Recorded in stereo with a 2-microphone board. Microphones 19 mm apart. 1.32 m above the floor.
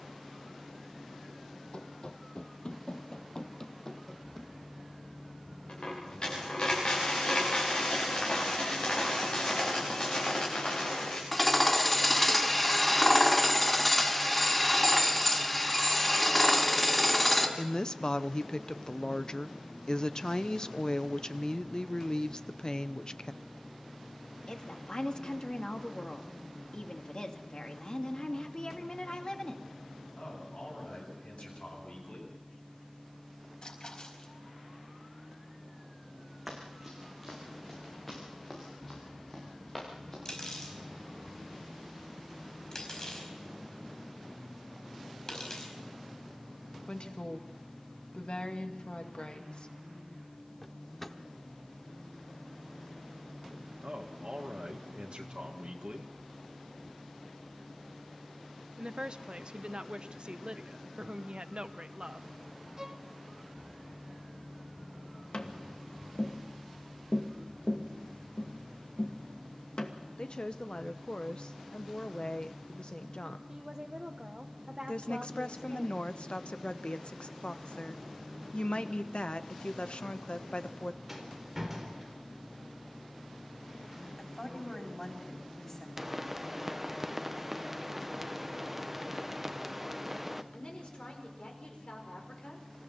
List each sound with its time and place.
1.7 s running footsteps: 50° left (ahead or behind), 2 m; by 4.5 s 10° left (ahead or behind), 2.5 m
5.7 s a dropped coin: 55° left (ahead or behind), 9.5 m
11.3 s hammering: 10° left (ahead or behind), 2.5 m
17.6 s a woman speaking: 45° left (ahead or behind), 0.8 m
24.5 s a woman speaking: 50° left (ahead or behind), 2 m
30.2 s a man speaking: 75° left (ahead or behind), 9 m
33.6 s a splash: 55° left (ahead or behind), 5 m
36.5 s running footsteps: 5° right (ahead or behind), 4.5 m; by 40.1 s 20° left (ahead or behind), 7.5 m
40.2 s cutlery clinking: 25° left (ahead or behind), 5 m
46.9 s a woman speaking: 65° left (ahead or behind), 2.0 m
50.6 s a drawer: 5° left (ahead or behind), 0.9 m
53.8 s a man speaking: 75° right (ahead or behind), 1.6 m
58.8 s a woman speaking: 55° right (ahead or behind), 0.8 m
62.8 s a violin: 30° right (ahead or behind), 0.6 m
65.3 s tapping: 55° left (ahead or behind), 2.5 m
70.2 s a woman speaking: 60° left (ahead or behind), 0.7 m
73.5 s a woman speaking: 45° right (ahead or behind), 1.1 m
74.9 s a woman speaking: 75° left (ahead or behind), 1.2 m
81.1 s a rattle: 15° right (ahead or behind), 4 m
84.2 s a woman speaking: 25° left (ahead or behind), 4 m
86.0 s a pop: 10° right (ahead or behind), 0.8 m
90.5 s a woman speaking: 65° left (ahead or behind), 5.5 m